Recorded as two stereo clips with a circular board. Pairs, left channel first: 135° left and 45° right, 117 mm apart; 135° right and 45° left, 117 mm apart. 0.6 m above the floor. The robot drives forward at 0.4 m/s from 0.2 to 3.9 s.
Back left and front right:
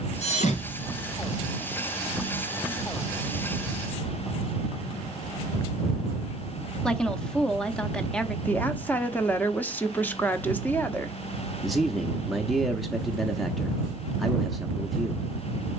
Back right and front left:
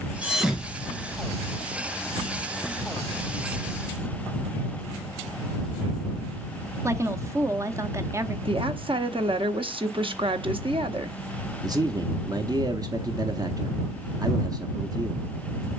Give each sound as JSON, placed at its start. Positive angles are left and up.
{"t": 0.2, "sound": "a thud", "azimuth_deg": 125, "distance_m": 1.5}
{"t": 6.8, "sound": "a woman speaking", "azimuth_deg": 60, "distance_m": 0.6}
{"t": 8.4, "sound": "a woman speaking", "azimuth_deg": 65, "distance_m": 0.9}
{"t": 11.6, "sound": "a man speaking", "azimuth_deg": 45, "distance_m": 0.7}